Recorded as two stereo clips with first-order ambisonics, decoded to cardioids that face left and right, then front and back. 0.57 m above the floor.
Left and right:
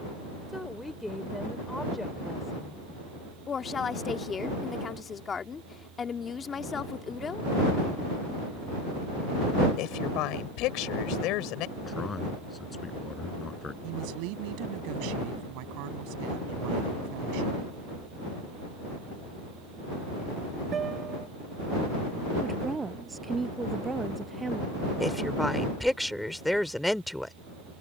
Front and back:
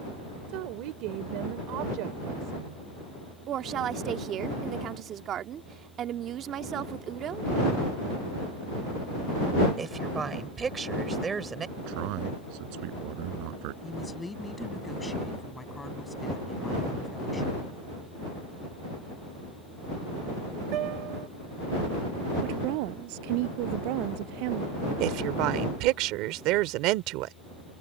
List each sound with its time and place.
0.5 s a woman speaking: 175° left
3.5 s a woman speaking: 150° left
9.8 s a woman speaking: 110° left
11.8 s a man speaking: 165° left
13.8 s a woman speaking: 80° right
20.7 s a guitar: 150° right
22.4 s a woman speaking: 170° right
25.0 s a woman speaking: straight behind